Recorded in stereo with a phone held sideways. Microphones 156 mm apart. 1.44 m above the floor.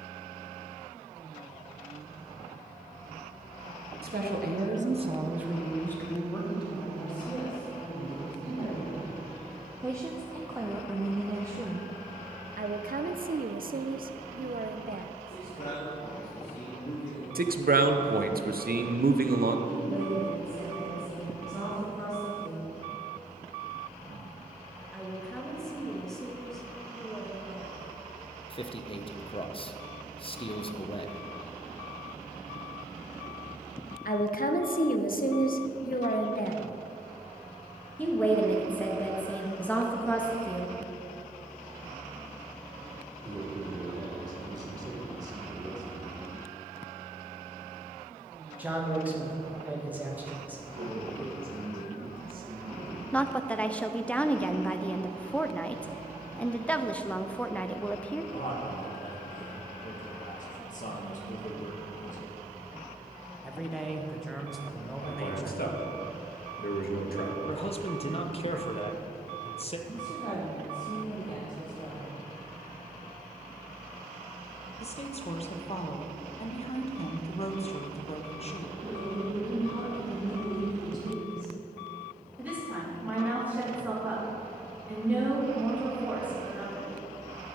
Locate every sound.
4.0 s a woman speaking: 80° right, 1.5 m; by 9.2 s 40° left (ahead or behind), 5 m
9.8 s a woman speaking: 20° right (ahead or behind), 0.7 m
12.6 s a woman speaking: 65° right (ahead or behind), 0.5 m
15.3 s a man speaking: 65° left (ahead or behind), 2.5 m
17.4 s a man speaking: 70° right (ahead or behind), 0.7 m
19.7 s a woman speaking: 20° left (ahead or behind), 3 m
24.9 s a woman speaking: 5° left (ahead or behind), 1.6 m
28.5 s a man speaking: 35° left (ahead or behind), 0.7 m
34.0 s a woman speaking: 65° left (ahead or behind), 0.7 m
38.0 s a woman speaking: 10° left (ahead or behind), 1.2 m
43.2 s a man speaking: 25° right (ahead or behind), 2.0 m
48.6 s a man speaking: 10° right (ahead or behind), 1.6 m
50.7 s a man speaking: 70° right (ahead or behind), 1.9 m
53.1 s a woman speaking: 10° left (ahead or behind), 0.5 m
58.3 s a man speaking: 55° left (ahead or behind), 2.0 m
63.4 s a man speaking: centre (ahead or behind), 1.1 m
65.0 s a man speaking: 75° left (ahead or behind), 1.3 m
67.4 s a man speaking: 40° left (ahead or behind), 0.8 m
69.9 s a woman speaking: 30° left (ahead or behind), 1.5 m
74.8 s a woman speaking: 40° left (ahead or behind), 1.0 m
78.8 s a woman speaking: 55° right (ahead or behind), 2.5 m
82.4 s a woman speaking: 10° right (ahead or behind), 3.5 m